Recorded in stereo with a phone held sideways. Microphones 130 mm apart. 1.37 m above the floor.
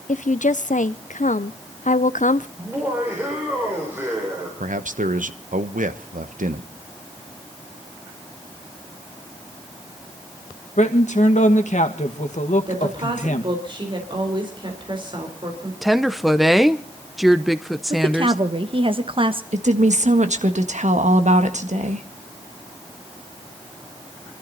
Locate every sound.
0.1 s a woman speaking: 75° left (ahead or behind), 0.6 m
2.6 s laughter: 15° right (ahead or behind), 5.5 m
4.6 s a man speaking: 85° right, 1.0 m
10.8 s a man speaking: 65° left (ahead or behind), 2.0 m
12.7 s a woman speaking: 40° right (ahead or behind), 4 m
15.8 s a woman speaking: centre (ahead or behind), 0.7 m
17.9 s a woman speaking: 40° right (ahead or behind), 1.1 m
19.5 s a woman speaking: 65° right (ahead or behind), 1.6 m